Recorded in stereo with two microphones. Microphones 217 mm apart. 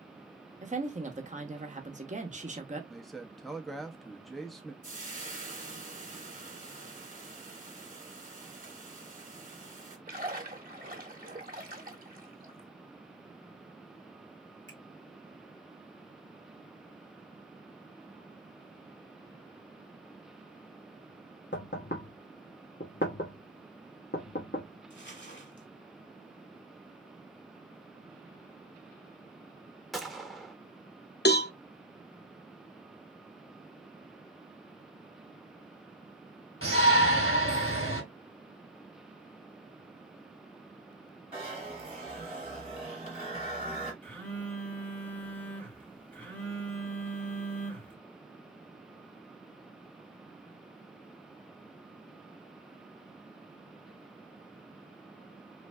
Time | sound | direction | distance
0.6 | a woman speaking | 35° right (ahead or behind) | 0.9 m
2.9 | a man speaking | centre (ahead or behind) | 0.7 m
4.8 | frying | 35° right (ahead or behind) | 1.2 m
10.1 | a splash | 40° right (ahead or behind) | 0.9 m
14.7 | a finger snap | 55° left (ahead or behind) | 1.9 m
21.5 | knocking | 50° left (ahead or behind) | 1.0 m
24.9 | crumpling | 50° left (ahead or behind) | 1.1 m
29.9 | a gunshot | centre (ahead or behind) | 0.7 m
31.2 | a cowbell | 45° left (ahead or behind) | 0.5 m
36.6 | a shout | 70° left (ahead or behind) | 2.5 m
41.3 | a zipper | 25° right (ahead or behind) | 2 m
44.0 | a phone buzzing | 5° left (ahead or behind) | 2 m